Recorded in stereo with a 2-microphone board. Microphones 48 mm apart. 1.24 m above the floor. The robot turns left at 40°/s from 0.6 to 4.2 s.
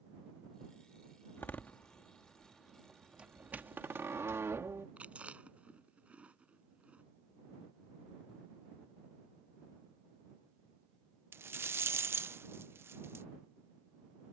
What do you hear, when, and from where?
1.4 s a door slam: 50° left (ahead or behind); by 4.9 s 65° right (ahead or behind)
5.0 s chewing: 25° right (ahead or behind)
11.3 s a rattle: 55° right (ahead or behind)